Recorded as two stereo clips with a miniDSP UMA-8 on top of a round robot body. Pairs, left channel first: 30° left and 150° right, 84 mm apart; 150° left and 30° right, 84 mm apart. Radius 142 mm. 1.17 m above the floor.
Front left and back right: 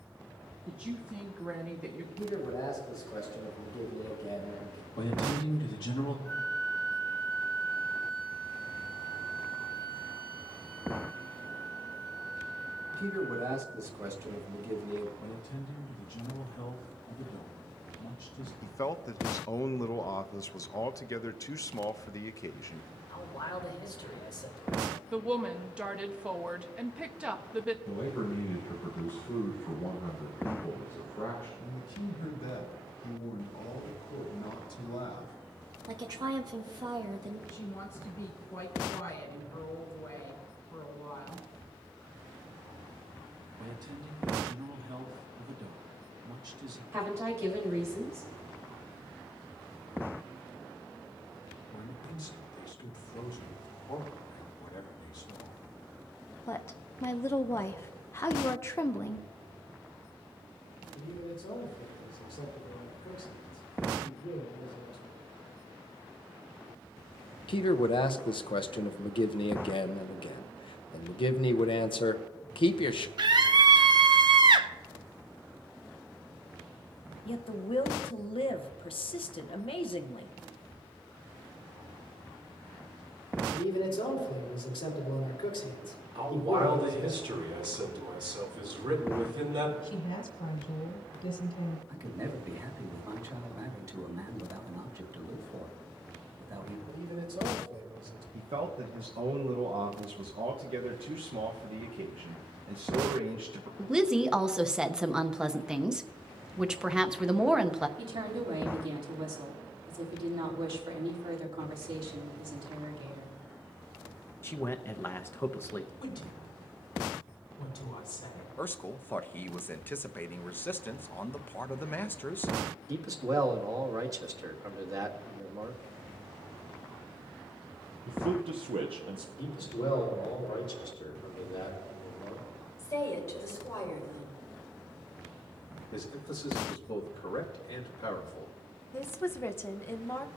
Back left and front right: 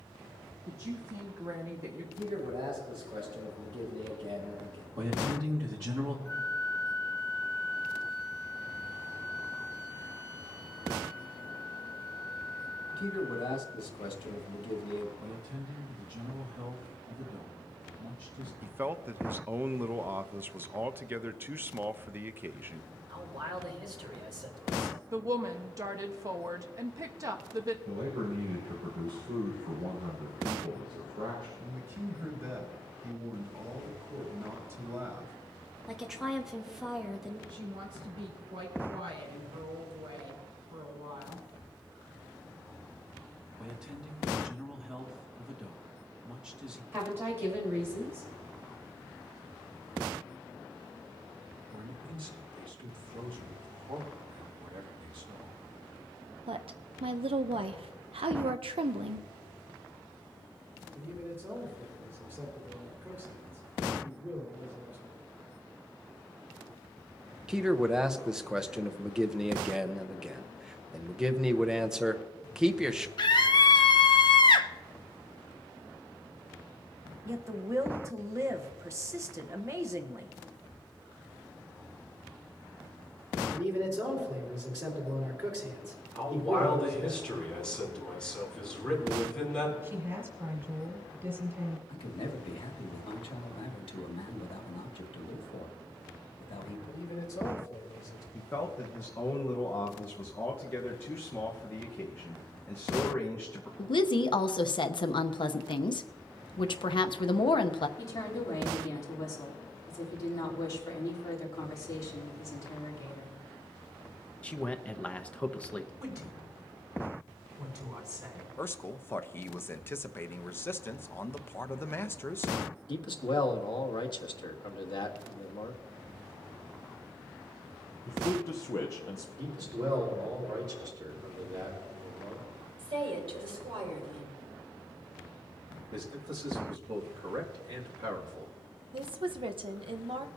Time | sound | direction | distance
0.7 | a man speaking | 75° right | 1.7 m
2.2 | a man speaking | 25° right | 4.5 m
4.9 | a man speaking | 5° left | 3 m
6.2 | a flute | 95° left | 1.1 m
13.0 | a man speaking | 160° left | 2 m
15.2 | a man speaking | straight ahead | 1.7 m
18.6 | a man speaking | 20° left | 0.7 m
23.1 | a man speaking | 5° right | 3.5 m
25.1 | a woman speaking | 75° right | 1.2 m
27.9 | a man speaking | 35° right | 4.5 m
31.6 | a man speaking | 30° left | 3.5 m
35.9 | a woman speaking | 115° right | 1.5 m
37.5 | a woman speaking | 30° right | 4.5 m
43.6 | a man speaking | 110° right | 1.8 m
46.9 | a woman speaking | 90° right | 6.5 m
51.7 | a man speaking | 5° right | 2.5 m
56.5 | a woman speaking | 30° right | 0.6 m
61.0 | a man speaking | 35° left | 2.5 m
67.5 | a man speaking | 55° left | 0.8 m
73.2 | a scream | straight behind | 1.1 m
77.2 | a woman speaking | 25° left | 1.1 m
83.5 | a man speaking | 20° left | 4 m
86.2 | a man speaking | 130° right | 4.5 m
89.8 | a woman speaking | 30° left | 4.5 m
91.9 | a man speaking | 160° left | 1.9 m
96.9 | a man speaking | 165° right | 2.5 m
98.3 | a man speaking | 145° right | 1.2 m
103.8 | a woman speaking | 130° left | 0.8 m
108.0 | a woman speaking | 160° right | 3.5 m
114.4 | a man speaking | 80° left | 0.8 m
116.0 | a woman speaking | 15° left | 4 m
118.6 | a man speaking | 95° left | 0.8 m
122.9 | a man speaking | 165° left | 1.4 m
128.1 | a man speaking | 155° right | 0.8 m
129.4 | a man speaking | 10° left | 4 m
132.8 | a woman speaking | 25° right | 5 m
135.9 | a man speaking | straight ahead | 2.5 m
138.9 | a woman speaking | 30° right | 1.0 m